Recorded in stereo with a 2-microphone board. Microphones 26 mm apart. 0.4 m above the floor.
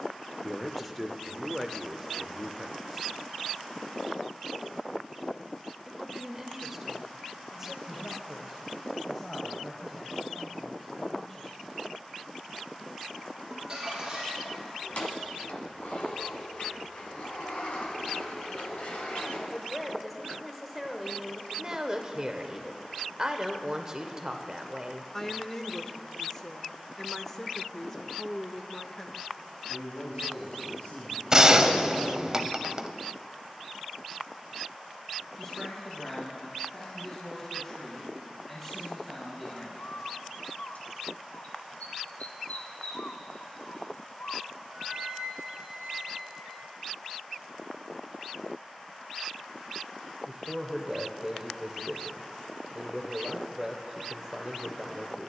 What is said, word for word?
who are interested in new ideas and new facts. It would be an interesting and certainly productive desire to represent the confidence of the consciousness. But red doesn't necessarily mean... Now look here, Edith. I don't want you to talk that way. I am an Anglican, sir, and my sympathies are wholly with my country. And you won't say it to receive. He sprang to the ground, fastened his horse to a tree, and soon found the end. Before her death, Daisy visited her, and with her last breath she consigned her daughter to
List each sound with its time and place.
0.4 s a man speaking: centre (ahead or behind), 1.0 m
5.8 s a woman speaking: 15° right (ahead or behind), 1.3 m
7.9 s a man speaking: 15° left (ahead or behind), 2 m
13.5 s crumpling: 20° right (ahead or behind), 6.5 m
14.8 s keys jangling: 60° left (ahead or behind), 2.5 m
19.5 s a woman speaking: centre (ahead or behind), 1.6 m
21.6 s a woman speaking: 25° right (ahead or behind), 1.1 m
25.1 s a woman speaking: 15° left (ahead or behind), 0.7 m
29.7 s a man speaking: 50° left (ahead or behind), 2.5 m
31.3 s a gunshot: 25° right (ahead or behind), 0.8 m
35.4 s a man speaking: 20° left (ahead or behind), 3 m
39.8 s a bird: 60° left (ahead or behind), 1.4 m
44.6 s a flute: 45° right (ahead or behind), 4.5 m
50.3 s a man speaking: 15° right (ahead or behind), 1.1 m